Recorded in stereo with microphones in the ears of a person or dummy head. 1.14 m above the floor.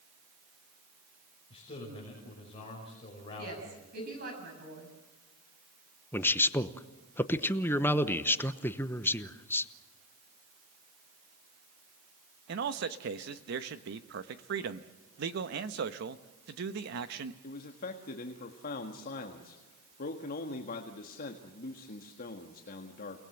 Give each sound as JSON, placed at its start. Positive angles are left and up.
{"t": 1.5, "sound": "a man speaking", "side_deg": 30, "distance_m": 5.5}
{"t": 3.4, "sound": "a woman speaking", "side_deg": -55, "distance_m": 6.5}
{"t": 6.1, "sound": "a man speaking", "side_deg": 15, "distance_m": 1.0}
{"t": 12.5, "sound": "a man speaking", "side_deg": -60, "distance_m": 1.1}
{"t": 17.4, "sound": "a man speaking", "side_deg": 45, "distance_m": 1.5}